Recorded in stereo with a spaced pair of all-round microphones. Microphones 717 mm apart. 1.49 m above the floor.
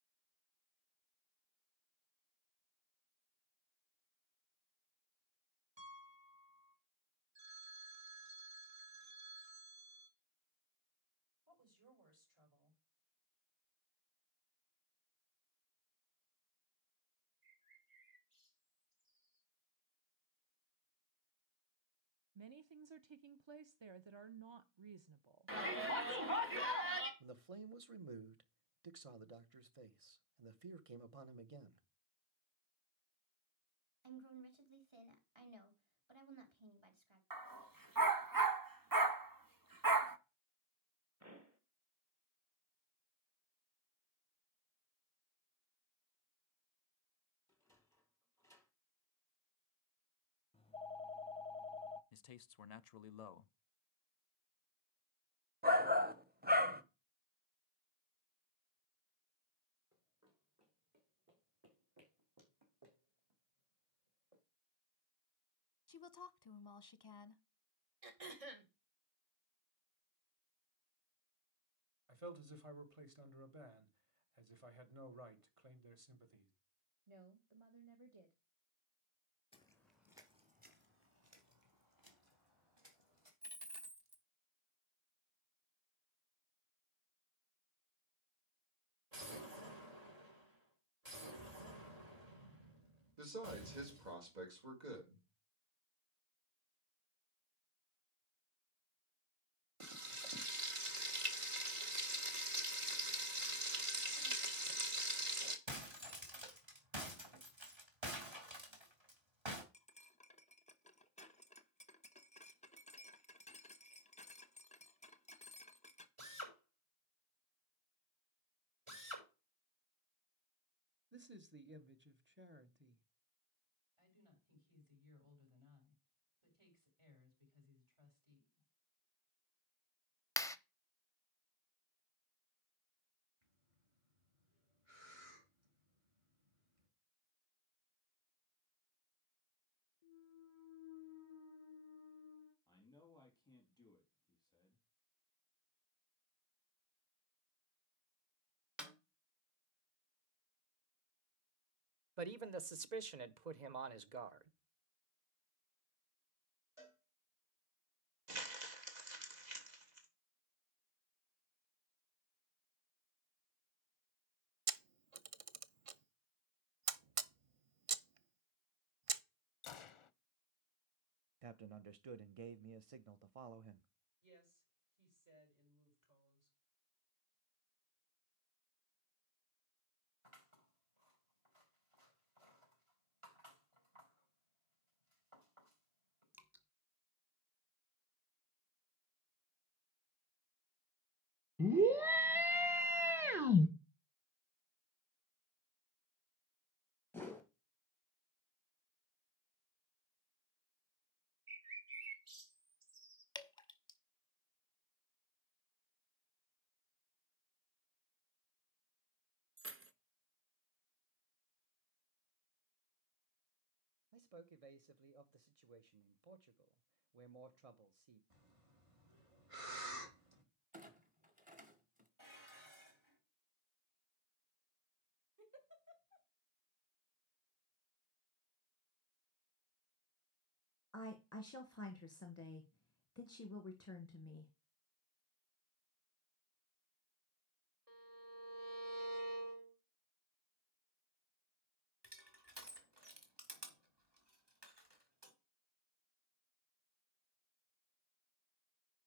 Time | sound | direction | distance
5.8 | a piano | 35° right (ahead or behind) | 2.5 m
7.3 | a phone ringing | 70° right (ahead or behind) | 2 m
11.5 | a woman speaking | 30° right (ahead or behind) | 6 m
17.4 | a bird | 25° right (ahead or behind) | 4.5 m
22.4 | a woman speaking | 40° right (ahead or behind) | 0.6 m
25.5 | a shout | 15° right (ahead or behind) | 3 m
27.2 | a man speaking | 50° right (ahead or behind) | 1.0 m
34.0 | a woman speaking | 40° right (ahead or behind) | 2.5 m
37.3 | a dog barking | 30° right (ahead or behind) | 1.0 m
41.2 | a pop | 20° right (ahead or behind) | 2 m
47.5 | a sliding door | 5° left (ahead or behind) | 4.5 m
50.5 | a phone ringing | 10° left (ahead or behind) | 0.6 m
52.1 | a man speaking | 60° left (ahead or behind) | 0.6 m
55.6 | a shout | 15° right (ahead or behind) | 1.1 m
59.9 | running footsteps | 5° right (ahead or behind) | 5.5 m
65.9 | a woman speaking | 35° left (ahead or behind) | 0.8 m
68.0 | throat clearing | 50° right (ahead or behind) | 1.8 m
72.1 | a man speaking | 45° right (ahead or behind) | 1.8 m
77.1 | a woman speaking | 45° right (ahead or behind) | 1.4 m
79.5 | footsteps | 10° left (ahead or behind) | 1.7 m
83.4 | a dropped coin | 30° right (ahead or behind) | 1.3 m
89.1 | an explosion | 55° right (ahead or behind) | 4 m
93.2 | a man speaking | 70° right (ahead or behind) | 2.5 m
99.8 | frying | 45° right (ahead or behind) | 1.7 m
105.7 | breaking glass | 40° right (ahead or behind) | 3 m
109.7 | cutlery clinking | 10° left (ahead or behind) | 1.0 m
116.2 | a drill | 45° right (ahead or behind) | 5.5 m
121.1 | a man speaking | 15° right (ahead or behind) | 1.4 m
124.0 | a woman speaking | 40° right (ahead or behind) | 5.5 m
130.4 | a clap | 5° left (ahead or behind) | 0.7 m
133.4 | breathing | 40° right (ahead or behind) | 3.5 m
140.0 | a clunk | 40° left (ahead or behind) | 0.9 m
142.7 | a man speaking | 5° left (ahead or behind) | 3 m
148.8 | a snare drum | centre (ahead or behind) | 2.5 m
152.2 | a man speaking | 70° right (ahead or behind) | 1.0 m
156.8 | a cowbell | 5° right (ahead or behind) | 5.5 m
158.3 | crumpling | 70° right (ahead or behind) | 1.8 m
164.7 | a camera shutter | 50° right (ahead or behind) | 0.7 m
169.6 | a gunshot | 45° left (ahead or behind) | 0.5 m
171.4 | a man speaking | 55° right (ahead or behind) | 0.6 m
174.2 | a woman speaking | 25° right (ahead or behind) | 6 m
180.2 | scissors | 40° right (ahead or behind) | 4.5 m
186.3 | dripping | 5° right (ahead or behind) | 1.2 m
191.6 | a scream | 5° right (ahead or behind) | 1.4 m
197.1 | a whoosh | 5° left (ahead or behind) | 2 m
201.5 | a bird | 65° right (ahead or behind) | 1.6 m
203.3 | dripping | 5° left (ahead or behind) | 1.1 m
209.6 | keys jangling | 20° right (ahead or behind) | 0.6 m
214.1 | a man speaking | 55° right (ahead or behind) | 0.8 m
218.3 | breathing | 45° right (ahead or behind) | 2.5 m
220.7 | a clunk | 10° right (ahead or behind) | 1.7 m
222.2 | dishes clattering | 25° right (ahead or behind) | 6 m
225.4 | a giggle | 25° right (ahead or behind) | 2 m
230.9 | a woman speaking | 20° left (ahead or behind) | 1.5 m
237.9 | a violin | 50° right (ahead or behind) | 3 m
242.0 | crushing | 35° right (ahead or behind) | 3 m